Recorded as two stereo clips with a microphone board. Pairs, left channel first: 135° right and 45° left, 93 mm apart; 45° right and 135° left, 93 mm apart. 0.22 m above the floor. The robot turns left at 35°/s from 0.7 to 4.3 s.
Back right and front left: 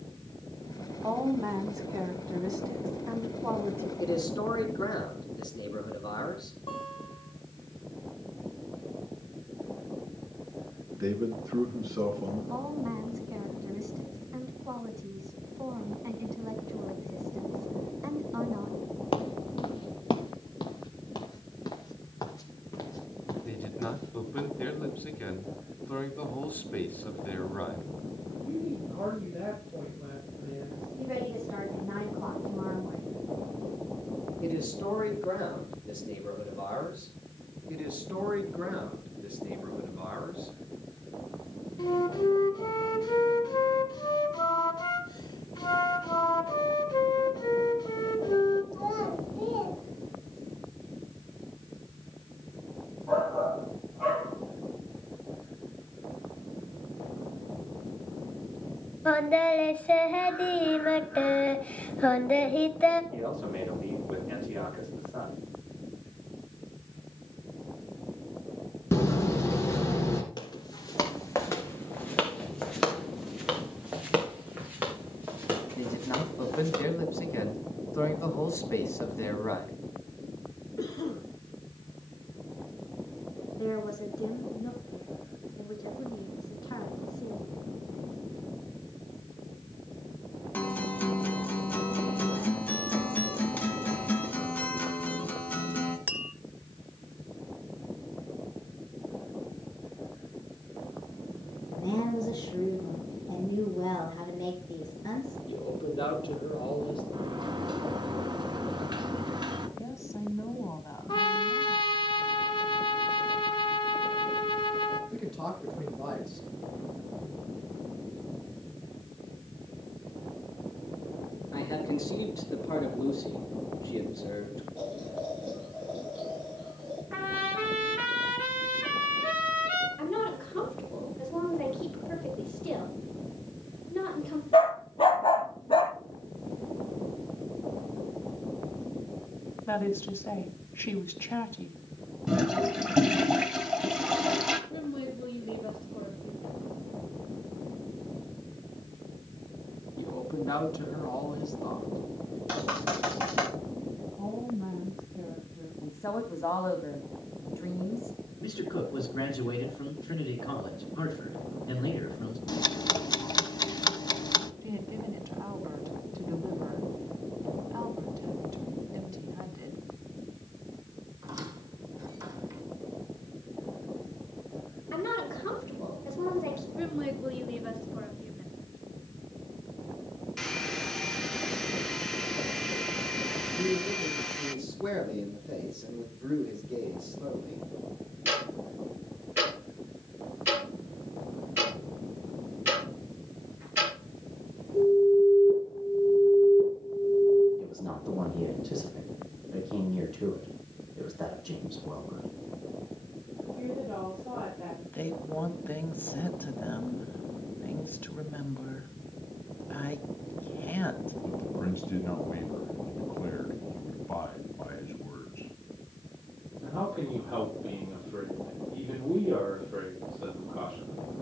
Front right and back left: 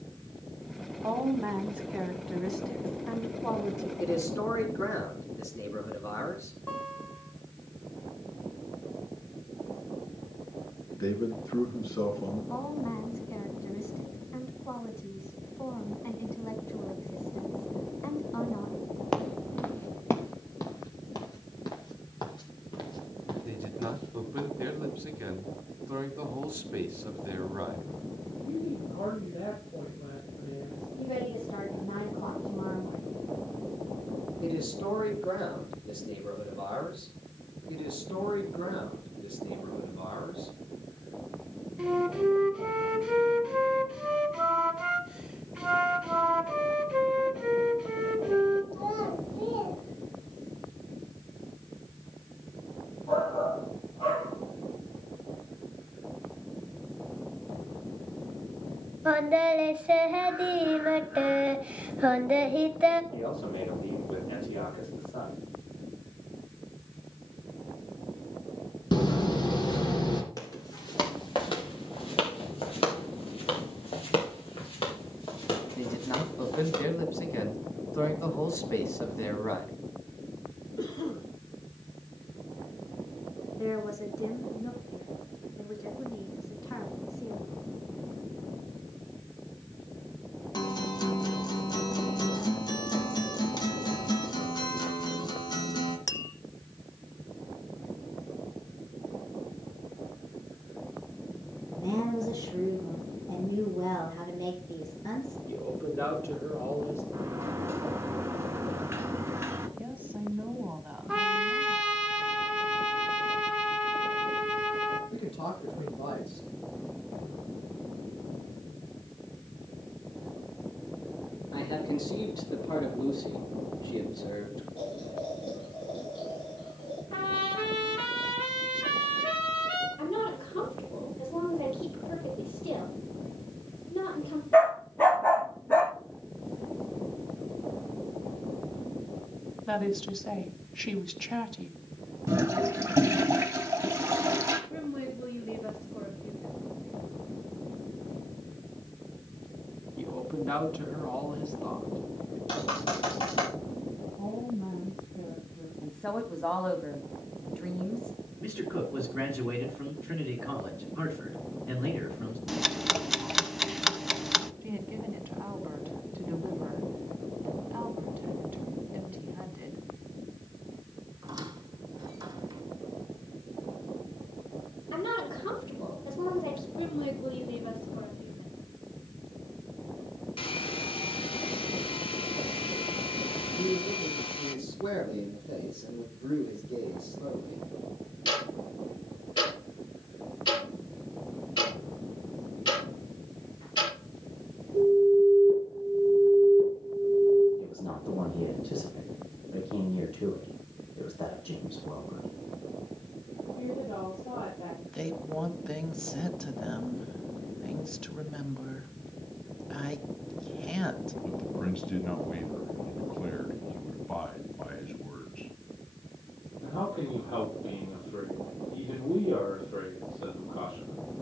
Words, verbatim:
all man's characteristics and qualities. It is storied ground, this neighborhood of ours. David threw himself on all man's characteristics and qualities form an intellectual existence and are not. They did not open their lips again during the whole space of their ride. You didn't argue that point last time. Be ready to start at nine o'clock tomorrow morning. It is storied ground, this neighborhood of ours. It is storied ground, this neighborhood of ours. He also made a league with Antiochus the Sun. They did not open their lips again during the whole space of their ride. There was a dim nook in which Eponine was entirely serious. Man was a shrewd one and knew well how to make these unskilled. He opened out to her all his thoughts. Yes, I know all that. We can talk between bites. I have conceived the part of Lucy, she observed. I'm not uncomfortable as long as I keep perfectly still. Not uncomfortable. That is to say, she was chatty. Grimwood, will you leave us for a few minutes? He opened out to her all his thoughts. All man's character. And so it was all over. The dreams. Mister Cook was graduated from Trinity College, Hartford, and later from... They had given it to Albert to deliver. Albert had returned empty-handed. I'm not uncomfortable as long as I keep... Grimwood, will you leave us for a few minutes? He was looking me squarely in the face and withdrew his gaze slowly. It was not the one he had anticipated, but it came near to it. It was that of James Welmer. David all saw it then. They'd want things said to them, things to remember. I can't. But the prince did not waver. He declared he would abide by his words. How can you help being afraid? Even we are afraid, said Lukashka.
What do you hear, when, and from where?
1.0 s a woman speaking: 95° left, 2.0 m; by 3.9 s 5° right, 2.0 m
4.0 s a man speaking: 90° right, 3 m; by 6.6 s 100° right, 3 m
6.7 s a guitar: 120° right, 2 m
10.9 s a man speaking: straight ahead, 2.5 m
12.5 s a woman speaking: 5° left, 1.9 m
19.1 s footsteps: 130° right, 1.0 m; by 24.4 s 75° right, 3.5 m
23.4 s a man speaking: 170° left, 1.1 m
28.4 s a woman speaking: 30° right, 5.5 m
31.0 s a woman speaking: 20° right, 8.5 m
34.4 s a man speaking: 65° right, 5 m
37.7 s a man speaking: 25° right, 4 m
41.8 s a flute: 145° right, 1.0 m
48.7 s a child speaking: 55° right, 6 m
53.1 s a shout: 35° right, 7.5 m
59.0 s singing: straight behind, 1.1 m
63.1 s a man speaking: 30° right, 8 m
68.9 s a door slam: 75° right, 2.5 m
70.4 s footsteps: 95° right, 2 m; by 76.8 s 15° right, 5 m
75.8 s a man speaking: 90° right, 1.7 m
80.8 s a cough: 85° right, 3.5 m
83.6 s a woman speaking: 95° right, 3.5 m
90.5 s a guitar: 65° right, 1.8 m
96.1 s tapping: 15° right, 0.6 m
101.7 s a woman speaking: 80° right, 5 m
105.5 s a man speaking: 105° right, 4 m
107.1 s a sliding door: 75° left, 0.8 m
109.8 s a woman speaking: 160° right, 1.8 m
111.1 s a trumpet: 145° right, 1.1 m
115.1 s a man speaking: 50° right, 6.5 m
121.5 s a man speaking: 85° right, 3.5 m
124.8 s boiling: 30° right, 6.5 m
127.1 s a trumpet: 25° right, 3.5 m
130.0 s a woman speaking: 55° right, 6.5 m
134.5 s a dog barking: 115° right, 2.0 m
139.7 s a woman speaking: 130° right, 1.2 m
142.3 s a toilet flushing: 115° left, 1.6 m
144.7 s a woman speaking: 105° right, 4 m
150.0 s a man speaking: 115° right, 1.5 m
152.5 s typing on a keyboard: 25° right, 6 m
154.2 s a woman speaking: 45° right, 8 m
155.8 s a woman speaking: 120° right, 1.1 m
158.4 s a man speaking: 115° right, 2.5 m
162.5 s ticking: 140° right, 0.6 m
164.6 s a woman speaking: 75° left, 1.7 m
171.2 s a squeak: 90° left, 1.2 m
174.9 s a woman speaking: 75° right, 4.5 m
176.8 s a woman speaking: 40° right, 2.5 m
180.4 s a hair dryer: 50° right, 0.7 m
183.6 s a man speaking: 45° right, 7.5 m
188.2 s ticking: 20° right, 5 m
194.7 s an alarm: 5° right, 4 m
197.6 s a man speaking: 45° right, 6.5 m
203.6 s a woman speaking: 25° right, 5.5 m
204.9 s a woman speaking: 115° right, 1.0 m
211.2 s a man speaking: 115° right, 1.1 m
216.6 s a man speaking: 30° right, 6 m